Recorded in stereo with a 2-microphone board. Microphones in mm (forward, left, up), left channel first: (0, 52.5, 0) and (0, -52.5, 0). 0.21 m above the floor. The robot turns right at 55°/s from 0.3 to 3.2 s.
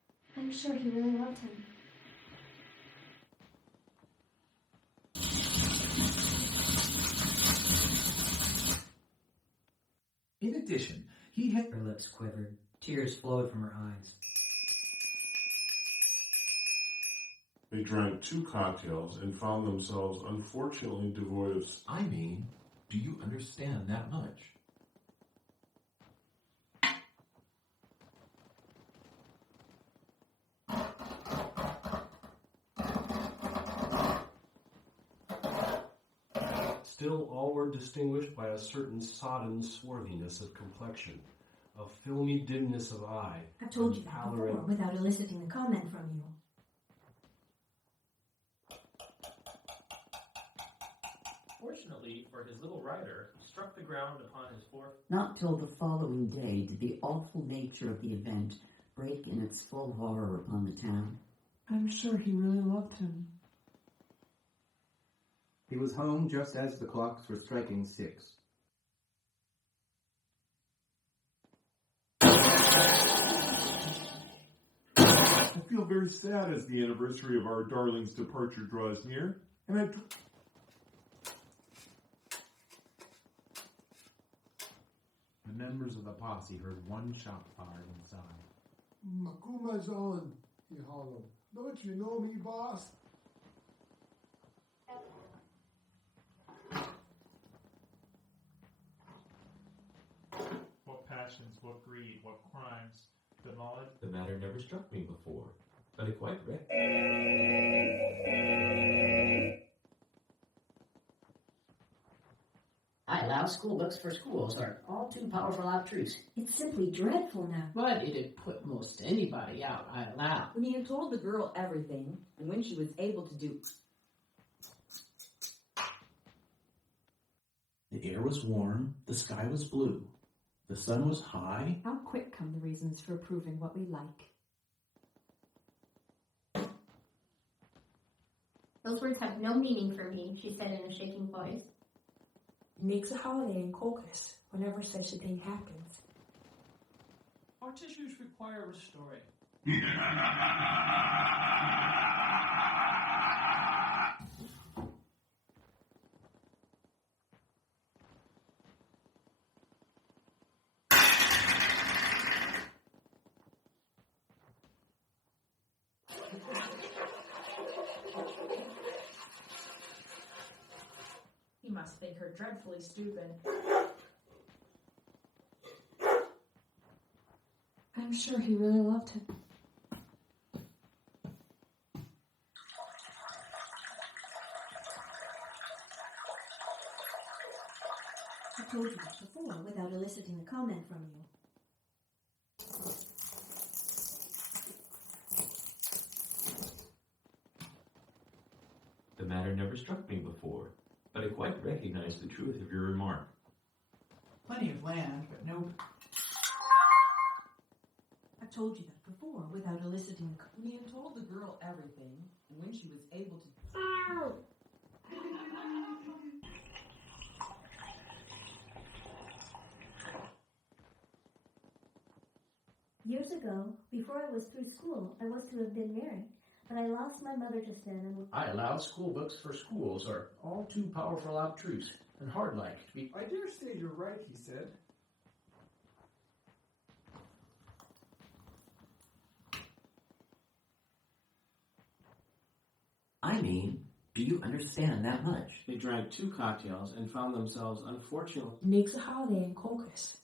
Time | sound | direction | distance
0.3 | a woman speaking | 15° left (ahead or behind) | 1.0 m
5.2 | crumpling | 60° right (ahead or behind) | 0.9 m
10.4 | a man speaking | 10° left (ahead or behind) | 1.0 m
11.7 | a man speaking | 10° right (ahead or behind) | 1.5 m
14.2 | a bell | 25° right (ahead or behind) | 0.8 m
17.7 | a man speaking | 15° right (ahead or behind) | 1.2 m
21.9 | a man speaking | 45° right (ahead or behind) | 2 m
26.8 | a snare drum | 10° left (ahead or behind) | 1.1 m
30.7 | tearing paper | 35° right (ahead or behind) | 1.8 m
36.8 | a man speaking | 10° left (ahead or behind) | 1.4 m
43.6 | a woman speaking | 45° right (ahead or behind) | 2 m
48.7 | cutlery clinking | 65° right (ahead or behind) | 1.5 m
51.6 | a man speaking | 15° right (ahead or behind) | 1.3 m
55.1 | a woman speaking | 20° left (ahead or behind) | 1.1 m
61.7 | a woman speaking | 20° left (ahead or behind) | 1.3 m
65.7 | a man speaking | 30° left (ahead or behind) | 1.2 m
72.2 | sawing | 15° left (ahead or behind) | 1.1 m
75.5 | a man speaking | 25° left (ahead or behind) | 1.3 m
80.1 | breathing | centre (ahead or behind) | 0.7 m
85.5 | a man speaking | 20° left (ahead or behind) | 1.4 m
89.0 | a man speaking | 45° right (ahead or behind) | 1.4 m
94.9 | a drawer | 10° right (ahead or behind) | 1.2 m
100.9 | a man speaking | 30° left (ahead or behind) | 1.3 m
104.0 | a man speaking | 45° right (ahead or behind) | 1.9 m
106.7 | an alarm | 25° left (ahead or behind) | 1.0 m
113.1 | a man speaking | 35° right (ahead or behind) | 1.9 m
116.4 | a woman speaking | 10° left (ahead or behind) | 1.8 m
117.7 | a woman speaking | 20° left (ahead or behind) | 1.0 m
120.5 | a woman speaking | 20° right (ahead or behind) | 1.4 m
123.6 | scissors | 30° right (ahead or behind) | 0.6 m
125.8 | a gunshot | 40° right (ahead or behind) | 1.2 m
127.9 | a man speaking | 45° right (ahead or behind) | 1.4 m
131.8 | a woman speaking | 20° left (ahead or behind) | 1.2 m
136.6 | a snare drum | 70° right (ahead or behind) | 1.5 m
138.8 | a woman speaking | 20° right (ahead or behind) | 1.4 m
142.8 | a woman speaking | 20° right (ahead or behind) | 1.4 m
147.6 | a woman speaking | centre (ahead or behind) | 1.1 m
149.7 | laughter | 25° right (ahead or behind) | 1.2 m
154.2 | a drawer | 40° left (ahead or behind) | 1.1 m
160.9 | a rattle | 35° right (ahead or behind) | 1.3 m
166.1 | dishes clattering | 40° right (ahead or behind) | 1.5 m
171.6 | a woman speaking | 30° right (ahead or behind) | 1.4 m
173.4 | a dog barking | 75° right (ahead or behind) | 1.5 m
177.9 | a woman speaking | 30° right (ahead or behind) | 1.7 m
179.3 | footsteps | 10° left (ahead or behind) | 0.6 m
182.6 | a running tap | 25° right (ahead or behind) | 0.7 m
188.6 | a woman speaking | 10° right (ahead or behind) | 1.8 m
192.6 | crumpling | 30° left (ahead or behind) | 0.5 m
197.6 | tapping | 20° left (ahead or behind) | 1.5 m
199.2 | a man speaking | 15° right (ahead or behind) | 1.1 m
204.4 | a woman speaking | 50° right (ahead or behind) | 2 m
205.8 | a camera shutter | 15° right (ahead or behind) | 1.1 m
208.4 | a woman speaking | 40° right (ahead or behind) | 2 m
210.6 | a woman speaking | 45° right (ahead or behind) | 2.0 m
213.6 | a cat meowing | 65° right (ahead or behind) | 1.2 m
215.0 | laughter | 30° right (ahead or behind) | 1.9 m
216.4 | chewing | 15° right (ahead or behind) | 0.6 m
223.0 | a woman speaking | 20° left (ahead or behind) | 1.0 m
228.3 | a man speaking | 35° right (ahead or behind) | 2.0 m
233.1 | a man speaking | 30° left (ahead or behind) | 1.2 m
237.2 | a crack | 10° left (ahead or behind) | 1.4 m
243.2 | a man speaking | 20° left (ahead or behind) | 1.0 m
245.7 | a man speaking | 15° right (ahead or behind) | 1.6 m
248.6 | a woman speaking | 45° right (ahead or behind) | 1.5 m